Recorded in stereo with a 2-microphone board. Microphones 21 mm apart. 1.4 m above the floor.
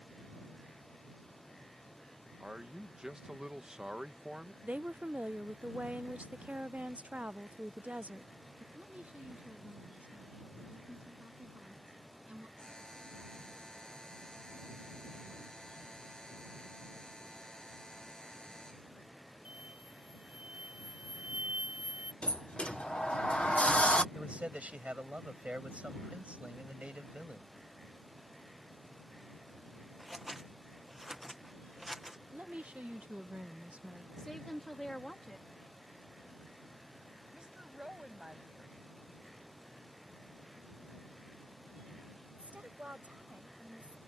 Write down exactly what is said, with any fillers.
Are you just a little sorry for me? They were familiar with the way in which the caravans travel through the desert. It was said that she had a love affair with some princeling in the native village. Let me show you to a room, Miss Murray. Save them till they are wanted. Mister Rowan, my dear. Instead of wild time from this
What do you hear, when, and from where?
2.4 s a man speaking: 25° right (ahead or behind)
4.6 s a woman speaking: 75° right (ahead or behind)
8.7 s a woman speaking: 75° right (ahead or behind)
12.6 s a buzzer: 40° left (ahead or behind)
19.4 s an explosion: 70° right (ahead or behind)
22.2 s a sliding door: 60° left (ahead or behind)
24.1 s a man speaking: 60° right (ahead or behind)
30.0 s scissors: 20° right (ahead or behind)
32.3 s a woman speaking: 75° right (ahead or behind)
34.2 s a woman speaking: 20° left (ahead or behind)
37.3 s a woman speaking: 35° right (ahead or behind)
42.3 s a woman speaking: 85° right